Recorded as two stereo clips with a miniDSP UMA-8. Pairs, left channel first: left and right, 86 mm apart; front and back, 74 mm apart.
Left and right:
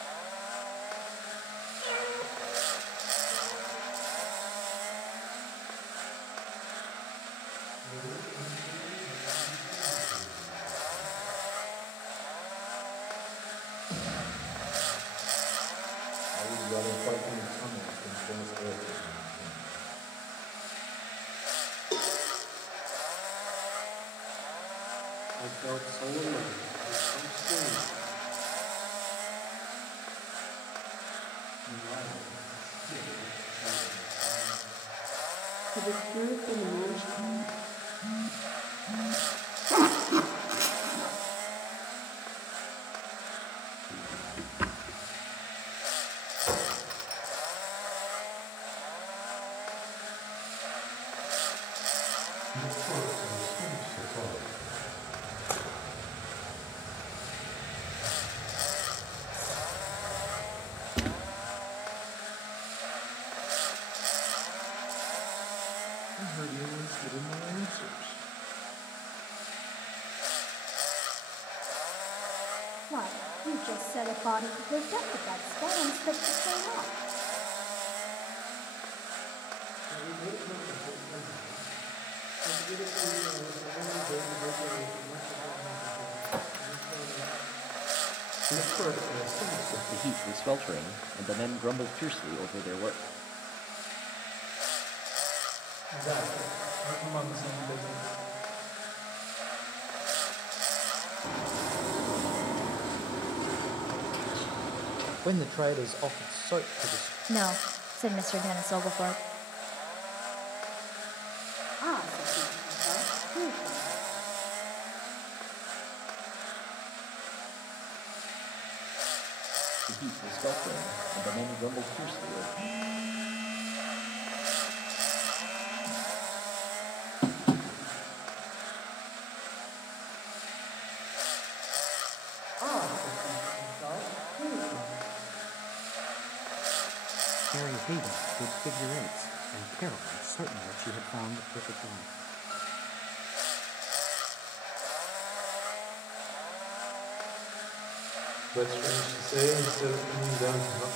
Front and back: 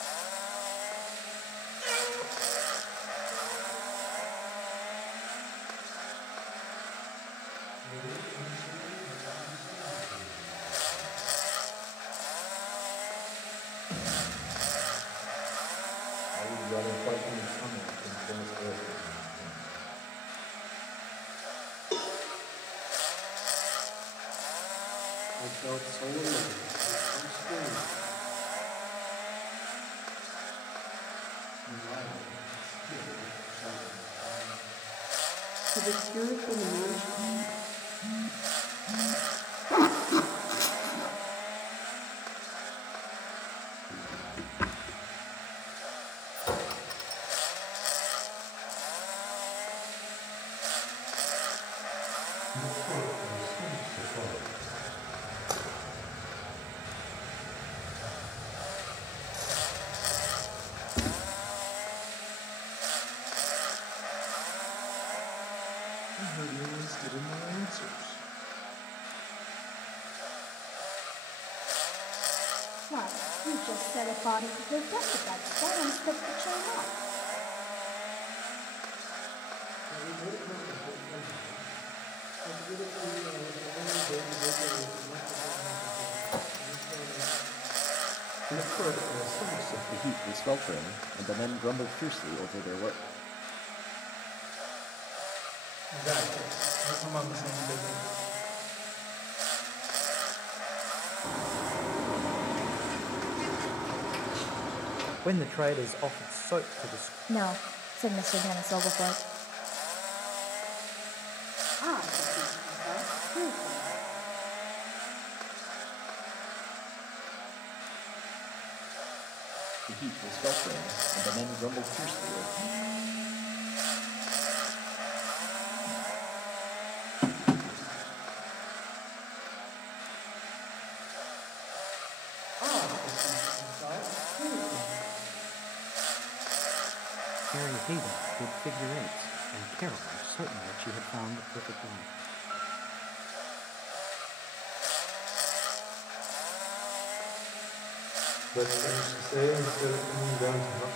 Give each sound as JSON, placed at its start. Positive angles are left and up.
{"t": 1.8, "sound": "a cat meowing", "azimuth_deg": 85, "distance_m": 3.5}
{"t": 7.8, "sound": "a man speaking", "azimuth_deg": 150, "distance_m": 8.5}
{"t": 13.9, "sound": "an explosion", "azimuth_deg": 120, "distance_m": 3.0}
{"t": 16.3, "sound": "a man speaking", "azimuth_deg": 35, "distance_m": 4.0}
{"t": 21.9, "sound": "a cowbell", "azimuth_deg": 55, "distance_m": 4.0}
{"t": 25.4, "sound": "a man speaking", "azimuth_deg": 15, "distance_m": 2.5}
{"t": 31.7, "sound": "a man speaking", "azimuth_deg": 40, "distance_m": 7.0}
{"t": 35.8, "sound": "a woman speaking", "azimuth_deg": 50, "distance_m": 2.5}
{"t": 37.1, "sound": "a phone buzzing", "azimuth_deg": 135, "distance_m": 2.5}
{"t": 39.7, "sound": "a zipper", "azimuth_deg": -35, "distance_m": 1.9}
{"t": 43.9, "sound": "a drawer", "azimuth_deg": -35, "distance_m": 0.8}
{"t": 46.4, "sound": "a clink", "azimuth_deg": -15, "distance_m": 2.0}
{"t": 52.5, "sound": "a man speaking", "azimuth_deg": 170, "distance_m": 8.5}
{"t": 54.6, "sound": "a splash", "azimuth_deg": 150, "distance_m": 4.0}
{"t": 61.0, "sound": "a thud", "azimuth_deg": -5, "distance_m": 1.1}
{"t": 66.2, "sound": "a man speaking", "azimuth_deg": 20, "distance_m": 1.4}
{"t": 72.9, "sound": "a woman speaking", "azimuth_deg": 25, "distance_m": 2.0}
{"t": 79.9, "sound": "a man speaking", "azimuth_deg": 45, "distance_m": 4.5}
{"t": 86.2, "sound": "a clink", "azimuth_deg": -20, "distance_m": 0.5}
{"t": 88.5, "sound": "a man speaking", "azimuth_deg": 35, "distance_m": 3.5}
{"t": 89.9, "sound": "a man speaking", "azimuth_deg": -15, "distance_m": 0.8}
{"t": 95.9, "sound": "a woman speaking", "azimuth_deg": 95, "distance_m": 6.0}
{"t": 101.2, "sound": "a bird", "azimuth_deg": 95, "distance_m": 3.0}
{"t": 105.2, "sound": "a man speaking", "azimuth_deg": -120, "distance_m": 0.6}
{"t": 107.3, "sound": "a woman speaking", "azimuth_deg": 5, "distance_m": 0.7}
{"t": 111.8, "sound": "a woman speaking", "azimuth_deg": 140, "distance_m": 3.0}
{"t": 119.9, "sound": "a man speaking", "azimuth_deg": 80, "distance_m": 2.5}
{"t": 122.5, "sound": "a phone buzzing", "azimuth_deg": 175, "distance_m": 5.0}
{"t": 127.2, "sound": "tapping", "azimuth_deg": 100, "distance_m": 1.1}
{"t": 132.6, "sound": "a woman speaking", "azimuth_deg": 170, "distance_m": 2.5}
{"t": 137.5, "sound": "a man speaking", "azimuth_deg": 125, "distance_m": 0.6}
{"t": 142.5, "sound": "a piano", "azimuth_deg": 95, "distance_m": 9.0}
{"t": 148.5, "sound": "a man speaking", "azimuth_deg": 0, "distance_m": 3.5}